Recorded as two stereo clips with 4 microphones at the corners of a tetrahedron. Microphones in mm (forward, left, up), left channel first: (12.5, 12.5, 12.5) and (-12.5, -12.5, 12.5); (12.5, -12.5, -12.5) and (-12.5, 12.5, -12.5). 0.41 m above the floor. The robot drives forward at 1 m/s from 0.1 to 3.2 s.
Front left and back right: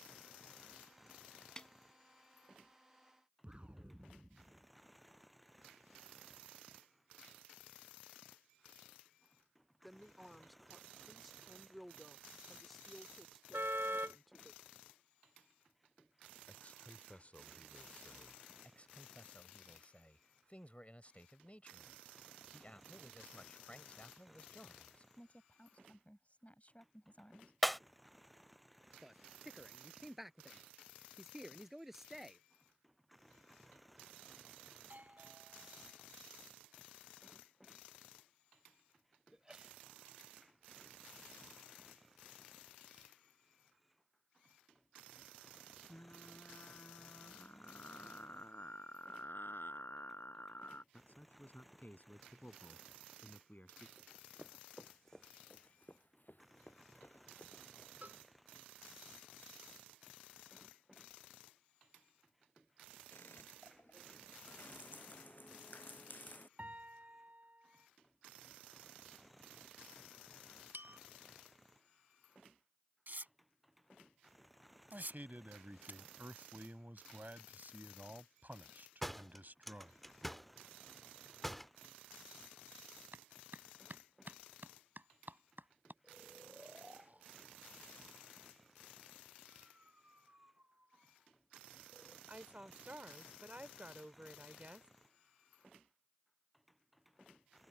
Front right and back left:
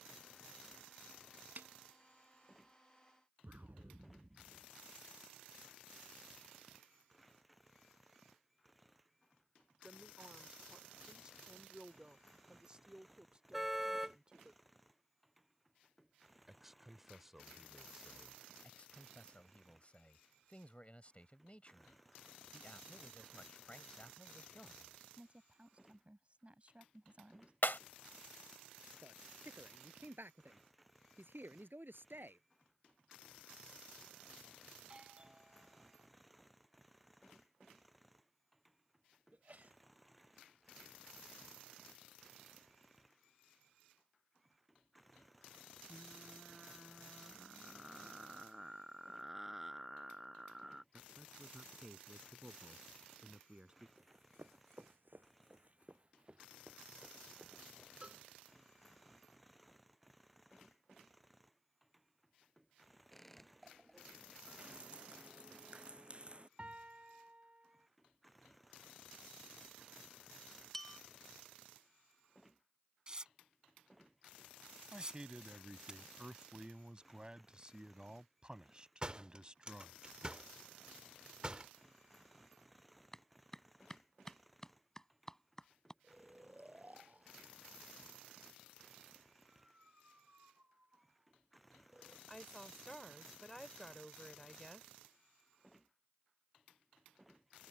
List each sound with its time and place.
1.6 s a snare drum: 115° left
3.4 s an explosion: 170° left
9.8 s a woman speaking: 130° left
13.5 s a car horn: 140° right
16.5 s a man speaking: 55° left
18.6 s a man speaking: straight ahead
25.2 s a woman speaking: 90° left
27.6 s breaking glass: 45° right
29.0 s a man speaking: 140° left
34.8 s a doorbell: 165° right
39.3 s a sneeze: 155° left
45.9 s frying: 55° left
50.9 s a man speaking: 75° left
54.0 s running footsteps: 170° left; by 57.9 s 55° left
58.0 s a cowbell: 170° right
63.1 s a squeak: 40° left
64.5 s dripping: 80° left
66.6 s a piano: 175° right
70.7 s a bell: 130° right
73.1 s tearing paper: 160° right
74.9 s a man speaking: 165° right
79.0 s a door slam: 125° left
83.1 s a clap: 120° right
86.0 s snoring: straight behind
92.3 s a woman speaking: 120° right